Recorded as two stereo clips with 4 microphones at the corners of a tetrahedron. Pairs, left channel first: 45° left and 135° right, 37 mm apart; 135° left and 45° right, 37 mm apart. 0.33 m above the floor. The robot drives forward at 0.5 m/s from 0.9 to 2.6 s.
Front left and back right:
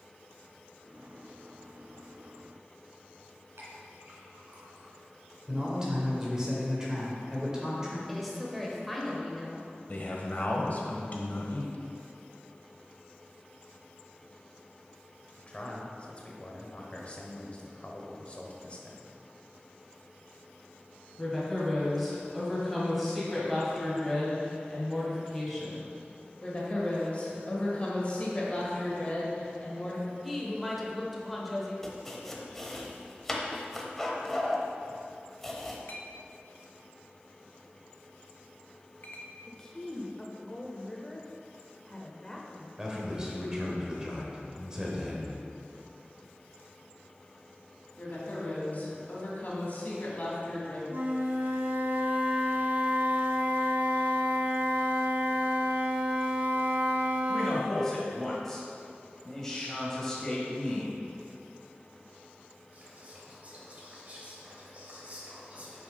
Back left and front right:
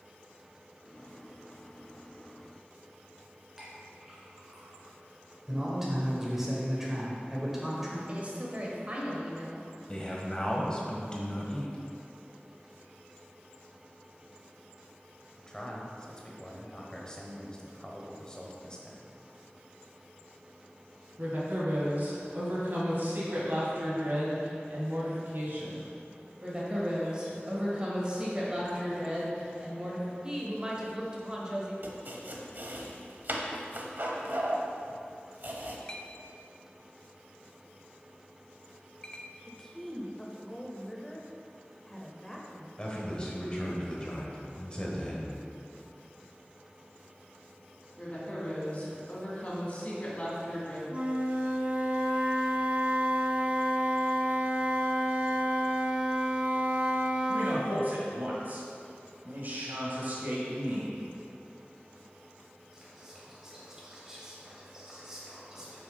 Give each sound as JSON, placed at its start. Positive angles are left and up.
{"t": 3.6, "sound": "a clink", "azimuth_deg": -125, "distance_m": 2.0}
{"t": 5.5, "sound": "a man speaking", "azimuth_deg": -110, "distance_m": 1.5}
{"t": 8.1, "sound": "a woman speaking", "azimuth_deg": -45, "distance_m": 1.2}
{"t": 9.9, "sound": "a man speaking", "azimuth_deg": 75, "distance_m": 1.2}
{"t": 15.4, "sound": "a man speaking", "azimuth_deg": 80, "distance_m": 1.1}
{"t": 21.2, "sound": "a woman speaking", "azimuth_deg": -45, "distance_m": 2.0}
{"t": 26.4, "sound": "a woman speaking", "azimuth_deg": 10, "distance_m": 1.8}
{"t": 30.2, "sound": "a woman speaking", "azimuth_deg": -45, "distance_m": 1.0}
{"t": 31.8, "sound": "chopping", "azimuth_deg": -35, "distance_m": 0.8}
{"t": 35.9, "sound": "a clink", "azimuth_deg": 70, "distance_m": 0.8}
{"t": 39.5, "sound": "a woman speaking", "azimuth_deg": 75, "distance_m": 0.8}
{"t": 42.8, "sound": "a man speaking", "azimuth_deg": 170, "distance_m": 1.3}
{"t": 48.0, "sound": "a woman speaking", "azimuth_deg": 85, "distance_m": 2.0}
{"t": 50.9, "sound": "a flute", "azimuth_deg": -100, "distance_m": 0.9}
{"t": 57.3, "sound": "a man speaking", "azimuth_deg": -35, "distance_m": 2.0}
{"t": 62.7, "sound": "whispering", "azimuth_deg": -115, "distance_m": 1.7}